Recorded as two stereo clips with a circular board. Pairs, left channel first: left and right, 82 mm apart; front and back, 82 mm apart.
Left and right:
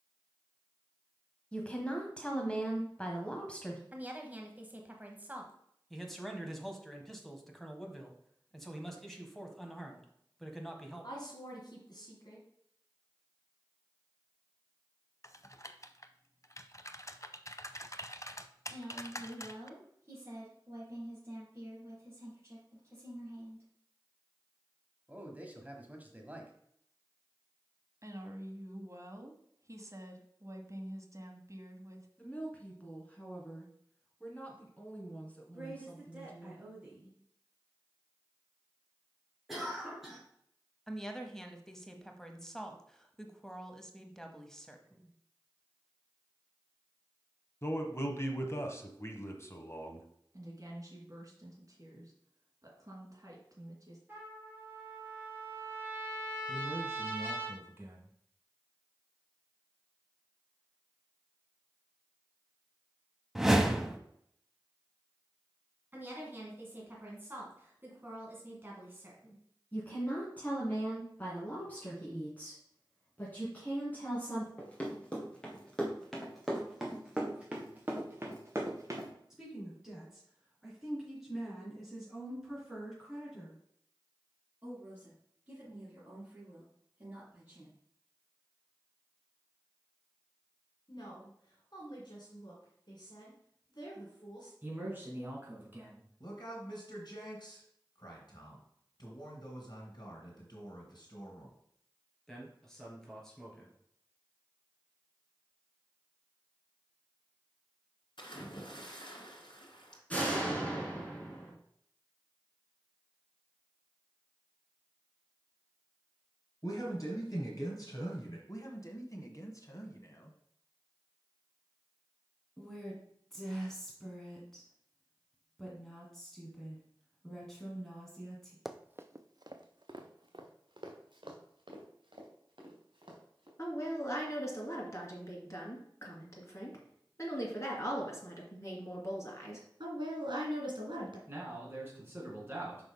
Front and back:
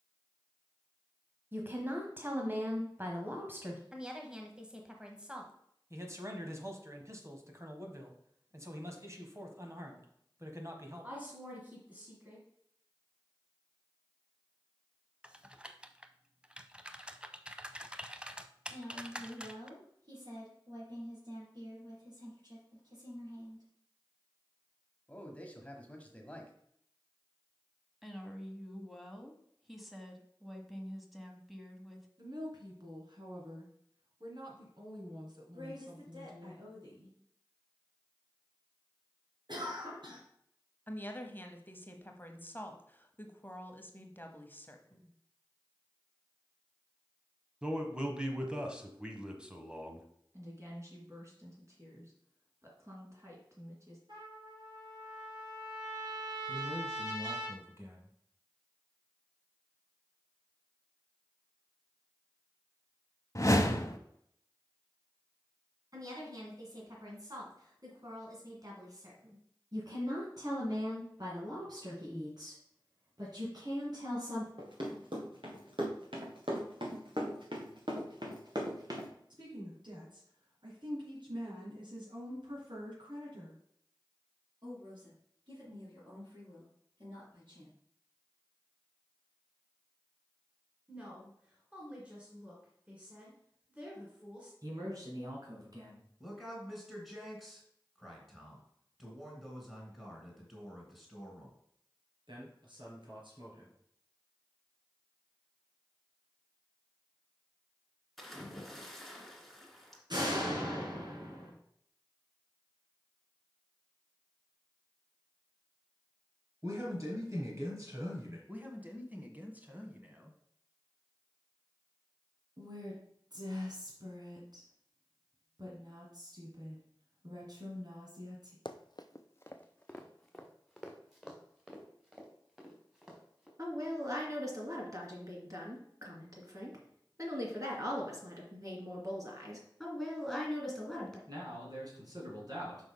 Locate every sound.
1.5 s a woman speaking: 150° left, 1.0 m
3.9 s a woman speaking: 120° right, 1.0 m
5.9 s a man speaking: 175° left, 1.3 m
11.0 s a woman speaking: 120° left, 3 m
15.2 s typing on a keyboard: 110° left, 0.5 m
18.7 s a woman speaking: 150° right, 4.5 m
25.1 s a man speaking: 50° right, 1.3 m
28.0 s a woman speaking: 90° right, 1.3 m
32.2 s a woman speaking: 160° left, 2 m
35.5 s a woman speaking: 165° right, 4 m
39.5 s a cough: straight behind, 3 m
40.9 s a woman speaking: 15° left, 1.0 m
47.6 s a man speaking: 110° left, 1.1 m
50.3 s a woman speaking: 135° right, 2.5 m
54.1 s a trumpet: 155° right, 2.5 m
56.5 s a man speaking: 140° right, 1.3 m
63.4 s a whoosh: 5° right, 0.8 m
65.9 s a woman speaking: 150° right, 2.5 m
69.7 s a woman speaking: 155° left, 2.5 m
74.6 s running footsteps: 160° left, 3 m; by 79.1 s 140° right, 2 m
79.3 s a woman speaking: 175° right, 3.5 m
84.6 s a woman speaking: 150° right, 5 m
90.9 s a woman speaking: 110° left, 2 m
94.6 s a man speaking: 155° right, 2.5 m
96.2 s a man speaking: 100° left, 2 m
102.3 s a man speaking: 175° left, 3 m
108.2 s a splash: 90° left, 1.6 m
110.1 s a door slam: 160° left, 2.5 m
116.6 s a man speaking: 135° left, 3.5 m
118.5 s a man speaking: 115° left, 1.4 m
122.6 s a woman speaking: 175° left, 1.8 m
128.7 s running footsteps: 5° right, 0.6 m; by 133.5 s 100° right, 4 m
133.6 s a woman speaking: 135° left, 2.5 m
139.8 s a woman speaking: 95° right, 3 m
141.3 s a man speaking: 150° right, 3 m